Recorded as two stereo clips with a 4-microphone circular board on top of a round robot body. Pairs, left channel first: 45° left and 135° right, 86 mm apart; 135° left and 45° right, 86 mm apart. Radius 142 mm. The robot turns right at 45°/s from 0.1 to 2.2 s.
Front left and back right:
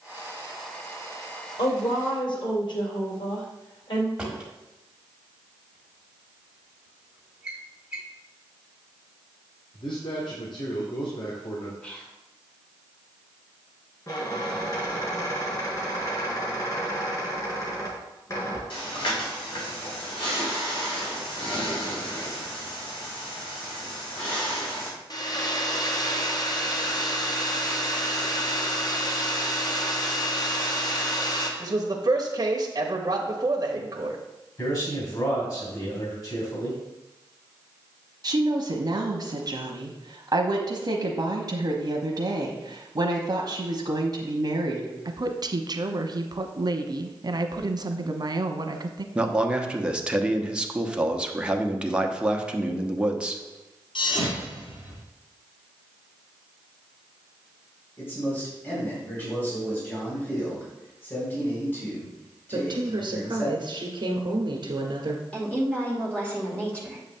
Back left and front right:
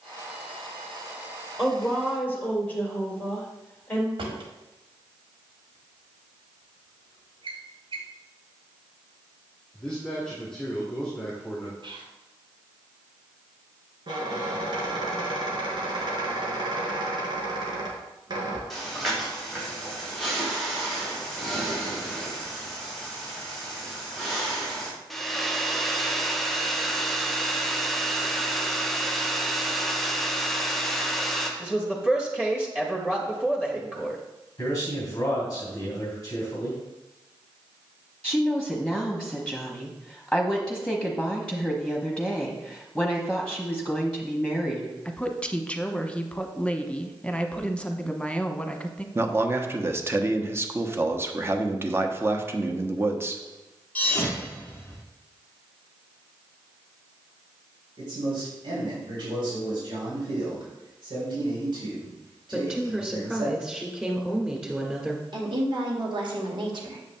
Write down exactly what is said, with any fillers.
Arise, O Jehovah, and this batch of material goes back for the... This was the first case ever brought before the head court. Heresy and fraud, said the other tearfully. She knows it now, said Johnny. I went to say goodbye to her the other day, when I thought she was going to be married. I put teacher where he put lady, and I put in something of my own when I could think. Not long after this, Teddy and his schoolfellows were having a delightful afternoon in the woods. Its most eminent virtuoso was John Field, seventeen eighty-two. But to her surprise, she came only to another. An invaluable blessing of nature.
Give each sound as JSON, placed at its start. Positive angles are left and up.
{"t": 1.6, "sound": "a woman speaking", "azimuth_deg": 40, "distance_m": 2.5}
{"t": 4.2, "sound": "a drawer", "azimuth_deg": -55, "distance_m": 1.6}
{"t": 9.7, "sound": "a man speaking", "azimuth_deg": 55, "distance_m": 1.9}
{"t": 11.8, "sound": "whispering", "azimuth_deg": -30, "distance_m": 2.0}
{"t": 14.1, "sound": "a squeak", "azimuth_deg": -10, "distance_m": 2.0}
{"t": 18.7, "sound": "breathing", "azimuth_deg": 45, "distance_m": 3.5}
{"t": 25.1, "sound": "a hair dryer", "azimuth_deg": 50, "distance_m": 1.4}
{"t": 31.6, "sound": "a man speaking", "azimuth_deg": -125, "distance_m": 1.3}
{"t": 34.6, "sound": "a man speaking", "azimuth_deg": 80, "distance_m": 3.5}
{"t": 38.2, "sound": "a woman speaking", "azimuth_deg": -145, "distance_m": 1.2}
{"t": 45.0, "sound": "a woman speaking", "azimuth_deg": -150, "distance_m": 1.0}
{"t": 49.1, "sound": "a man speaking", "azimuth_deg": -65, "distance_m": 1.2}
{"t": 54.0, "sound": "a thud", "azimuth_deg": 65, "distance_m": 1.5}
{"t": 58.0, "sound": "a man speaking", "azimuth_deg": -20, "distance_m": 4.0}
{"t": 62.5, "sound": "a woman speaking", "azimuth_deg": -130, "distance_m": 1.7}
{"t": 65.3, "sound": "a woman speaking", "azimuth_deg": -30, "distance_m": 2.5}